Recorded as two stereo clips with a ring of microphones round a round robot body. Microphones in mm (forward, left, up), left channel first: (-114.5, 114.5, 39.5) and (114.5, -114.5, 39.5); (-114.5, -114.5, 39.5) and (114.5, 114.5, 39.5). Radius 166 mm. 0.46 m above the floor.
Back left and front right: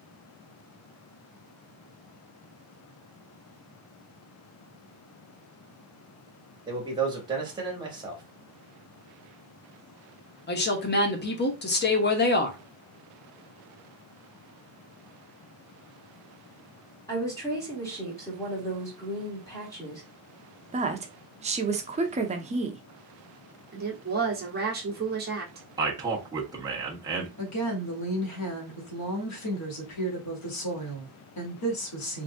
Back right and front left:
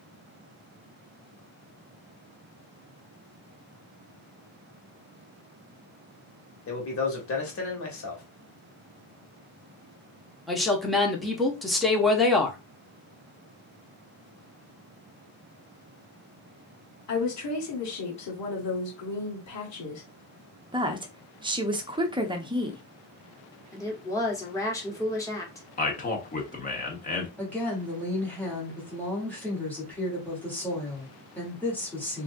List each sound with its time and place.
6.7 s a man speaking: 115° right, 1.7 m
10.5 s a woman speaking: 135° left, 0.9 m
17.1 s a woman speaking: 145° right, 1.9 m
20.7 s a woman speaking: 10° right, 0.7 m
23.7 s a woman speaking: 65° right, 1.4 m
25.8 s a man speaking: 110° right, 1.1 m
27.4 s a woman speaking: 140° left, 1.9 m